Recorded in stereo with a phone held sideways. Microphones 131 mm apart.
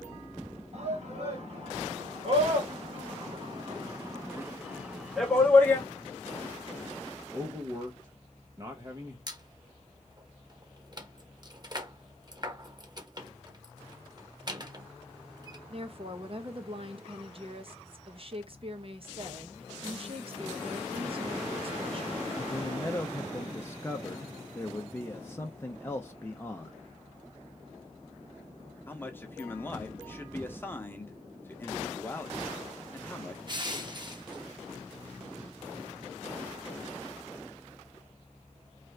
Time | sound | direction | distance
0.7 | a shout | 60° right (ahead or behind) | 2.5 m
7.3 | a man speaking | 30° right (ahead or behind) | 0.8 m
9.3 | a squeak | 30° right (ahead or behind) | 0.7 m
15.7 | a woman speaking | 45° right (ahead or behind) | 0.7 m
22.4 | a man speaking | 15° left (ahead or behind) | 0.6 m
28.9 | a man speaking | 15° left (ahead or behind) | 0.9 m
33.5 | crushing | 35° right (ahead or behind) | 0.8 m